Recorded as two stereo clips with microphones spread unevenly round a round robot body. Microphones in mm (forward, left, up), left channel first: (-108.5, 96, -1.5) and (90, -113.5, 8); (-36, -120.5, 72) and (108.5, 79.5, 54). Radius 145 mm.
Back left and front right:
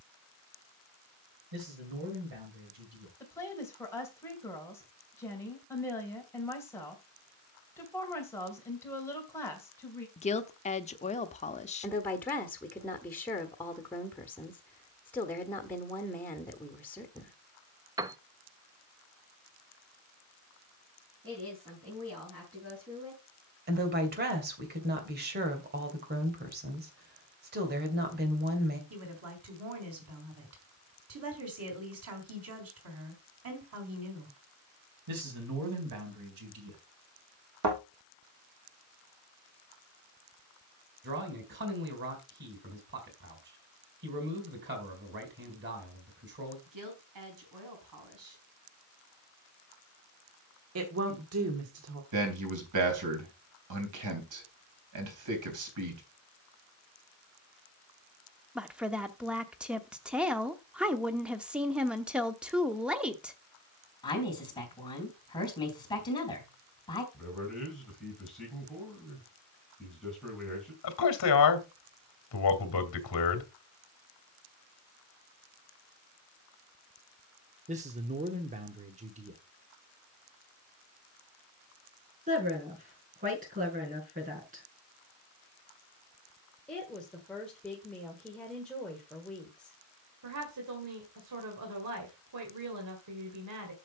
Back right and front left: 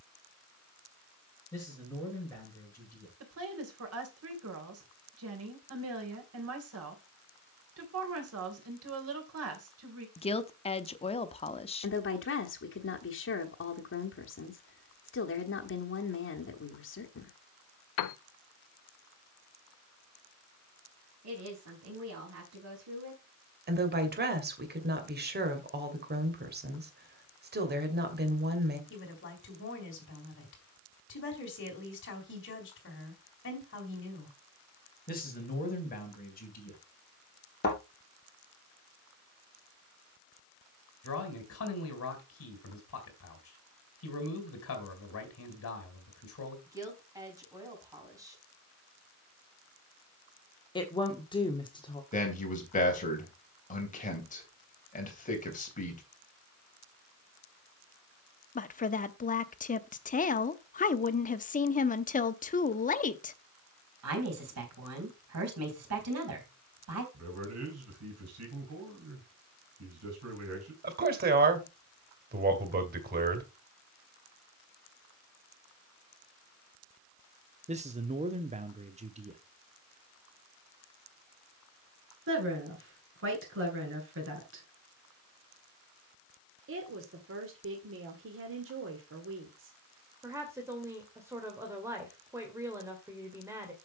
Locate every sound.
1.5 s a man speaking: 45° right, 6 m
3.2 s a woman speaking: 55° left, 3 m
10.2 s a woman speaking: straight behind, 0.8 m
11.8 s a woman speaking: 145° right, 1.1 m
18.0 s a piano: 125° right, 0.5 m
21.2 s a woman speaking: 30° left, 4.5 m
23.7 s a woman speaking: 10° left, 2.5 m
28.9 s a woman speaking: 85° right, 4 m
35.1 s a man speaking: 70° right, 3.5 m
37.6 s a thud: 75° right, 3.5 m
41.0 s a man speaking: 100° right, 3.5 m
46.7 s a woman speaking: 20° right, 5 m
50.8 s a woman speaking: 55° right, 1.4 m
52.1 s a man speaking: 65° right, 3.5 m
58.5 s a woman speaking: 135° right, 0.8 m
64.0 s a woman speaking: 60° left, 4 m
67.1 s a man speaking: 45° left, 4 m
70.8 s a man speaking: 105° left, 2 m
77.7 s a man speaking: 10° left, 1.0 m
82.3 s a woman speaking: 20° left, 5 m
86.7 s a woman speaking: 50° left, 1.6 m
90.2 s a woman speaking: 20° right, 2 m